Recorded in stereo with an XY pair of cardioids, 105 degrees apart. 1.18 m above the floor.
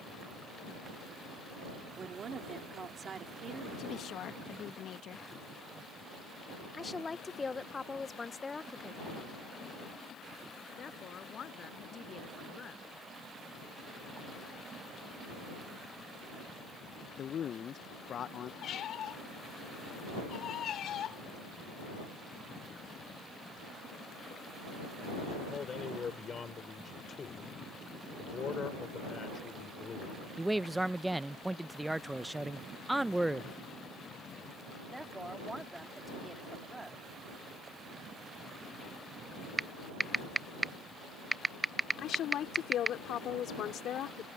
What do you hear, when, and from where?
2.0 s a woman speaking: 50° right
3.8 s a woman speaking: 65° left
6.7 s a woman speaking: 25° left
10.8 s a woman speaking: 45° left
17.2 s a man speaking: 50° left
18.6 s a squeak: 70° left
25.5 s a man speaking: 40° left
30.4 s a man speaking: 10° right
34.9 s a woman speaking: 15° right
39.6 s typing on a keyboard: 25° right
42.0 s a woman speaking: 65° left